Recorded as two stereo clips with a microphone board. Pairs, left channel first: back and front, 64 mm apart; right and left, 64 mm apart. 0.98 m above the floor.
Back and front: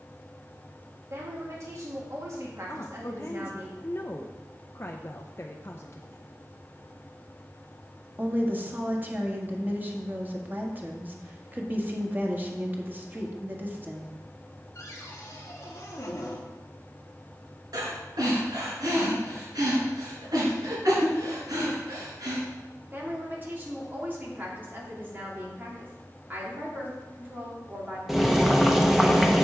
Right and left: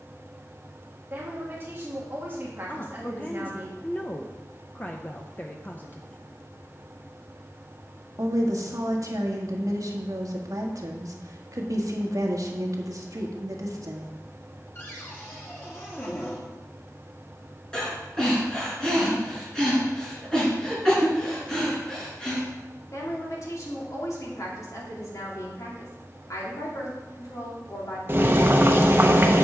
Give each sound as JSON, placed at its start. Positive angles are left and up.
{"t": 1.1, "sound": "a woman speaking", "azimuth_deg": 35, "distance_m": 1.6}
{"t": 2.7, "sound": "a woman speaking", "azimuth_deg": -145, "distance_m": 0.6}
{"t": 8.2, "sound": "a woman speaking", "azimuth_deg": 60, "distance_m": 1.5}
{"t": 14.8, "sound": "a cupboard door", "azimuth_deg": -145, "distance_m": 1.8}
{"t": 17.7, "sound": "breathing", "azimuth_deg": -10, "distance_m": 4.0}
{"t": 22.9, "sound": "a woman speaking", "azimuth_deg": -60, "distance_m": 2.5}
{"t": 28.1, "sound": "boiling", "azimuth_deg": 85, "distance_m": 1.0}